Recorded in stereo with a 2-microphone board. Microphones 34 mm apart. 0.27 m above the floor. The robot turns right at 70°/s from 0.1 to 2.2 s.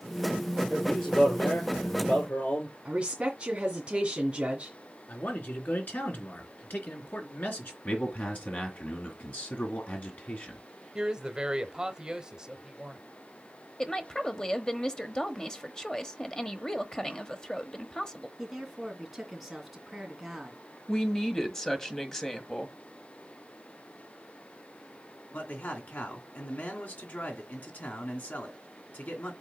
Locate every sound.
0.7 s a man speaking: 15° right, 5.5 m; by 2.8 s 90° left, 5.5 m
2.9 s a woman speaking: 35° right (ahead or behind), 2 m
5.1 s a man speaking: 65° left (ahead or behind), 3 m
7.8 s a man speaking: 55° left (ahead or behind), 2 m
10.9 s a woman speaking: 25° right (ahead or behind), 0.9 m
13.8 s a woman speaking: 20° left (ahead or behind), 0.9 m
18.4 s a woman speaking: 5° right (ahead or behind), 2.5 m
20.9 s a woman speaking: 15° left (ahead or behind), 1.5 m
25.3 s a man speaking: 65° left (ahead or behind), 2.5 m